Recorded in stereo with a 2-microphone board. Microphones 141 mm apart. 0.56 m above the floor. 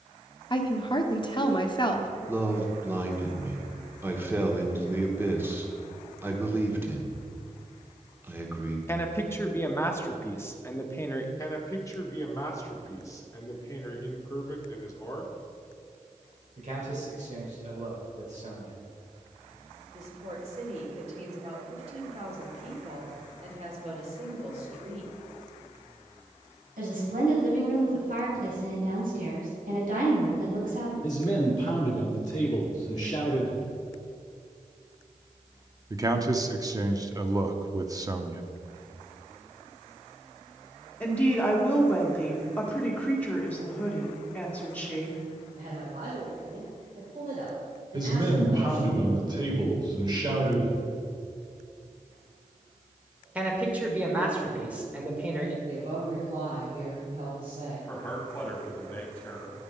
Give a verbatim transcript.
I can hardly tell myself. Love blinded me. I fell into the abyss. I believed him. I agreed. Can a picture be a masterpiece and the painter Can a picture be a masterpiece and the painter imperfect in his art? The Countess exchanged a look with Sonia. This port city contains about fifteen thousand people and has but a single street. There's a splendid living room with a fireplace in it downstairs, and a dining room that looks out. His men pounded on the tables and shouted. The Countess exchanged a look with Sonia. Indeed, I will wed thee. A pretty creature is the hoodie, answered she. And a Bible with it. I pulled it up. His men pounded on the tables and shouted. Can a picture be a masterpiece and the painter In the above reply, we are compelled to say. Her heart fluttered with a vague terror.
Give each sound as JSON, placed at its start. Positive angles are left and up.
{"t": 0.5, "sound": "a woman speaking", "side_deg": 30, "distance_m": 0.8}
{"t": 2.3, "sound": "a man speaking", "side_deg": -15, "distance_m": 1.0}
{"t": 8.9, "sound": "a man speaking", "side_deg": 15, "distance_m": 0.7}
{"t": 11.4, "sound": "a man speaking", "side_deg": 20, "distance_m": 1.3}
{"t": 16.6, "sound": "a man speaking", "side_deg": -55, "distance_m": 2.5}
{"t": 19.9, "sound": "a woman speaking", "side_deg": -50, "distance_m": 2.0}
{"t": 26.8, "sound": "a woman speaking", "side_deg": -75, "distance_m": 3.0}
{"t": 31.0, "sound": "a man speaking", "side_deg": 30, "distance_m": 1.2}
{"t": 35.9, "sound": "a man speaking", "side_deg": -25, "distance_m": 0.6}
{"t": 41.0, "sound": "a woman speaking", "side_deg": 10, "distance_m": 1.7}
{"t": 45.5, "sound": "a man speaking", "side_deg": -65, "distance_m": 1.6}
{"t": 47.9, "sound": "a man speaking", "side_deg": -30, "distance_m": 2.0}
{"t": 53.4, "sound": "a man speaking", "side_deg": -10, "distance_m": 1.7}
{"t": 55.6, "sound": "a woman speaking", "side_deg": -60, "distance_m": 2.5}
{"t": 57.9, "sound": "a man speaking", "side_deg": 15, "distance_m": 3.0}